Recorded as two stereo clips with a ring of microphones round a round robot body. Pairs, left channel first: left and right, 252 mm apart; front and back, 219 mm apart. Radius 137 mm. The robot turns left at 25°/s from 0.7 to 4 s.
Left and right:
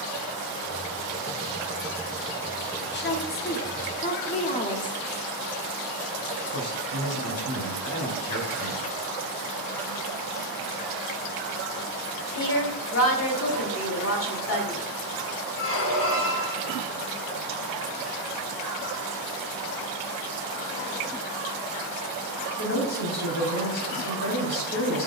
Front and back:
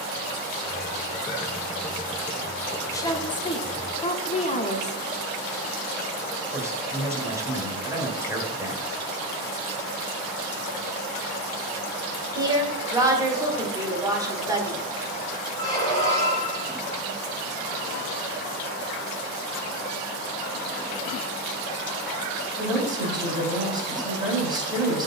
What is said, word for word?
Shall we sleep for three hours? What's yours and two? I don't care for you. Here, Roger is open to you to watch and study. The notes seem to have been very mysterious.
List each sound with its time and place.
2.9 s a woman speaking: 70° left, 1.0 m; by 5.0 s 45° left, 1.0 m
6.5 s a man speaking: 105° left, 2.5 m
12.3 s a woman speaking: 110° left, 1.9 m
15.6 s a squeak: 75° left, 3.5 m
22.6 s a woman speaking: 110° left, 3.5 m